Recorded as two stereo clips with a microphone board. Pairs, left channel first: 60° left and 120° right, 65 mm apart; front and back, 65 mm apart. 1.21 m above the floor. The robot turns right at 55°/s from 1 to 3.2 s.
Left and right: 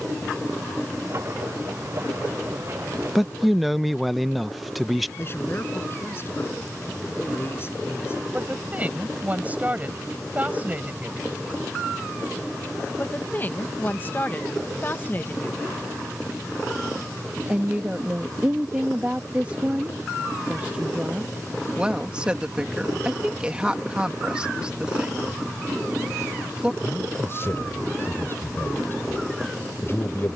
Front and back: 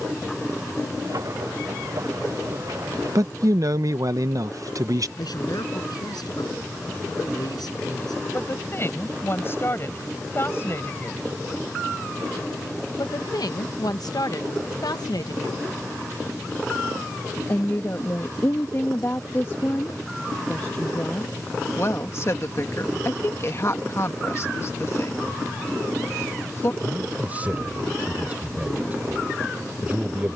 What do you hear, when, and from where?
3.1 s a man speaking: 150° left
5.2 s a man speaking: 5° left
8.3 s a woman speaking: 55° right
13.0 s a woman speaking: 5° left
17.5 s a woman speaking: 50° right
21.8 s a woman speaking: 45° right
26.8 s a man speaking: 115° left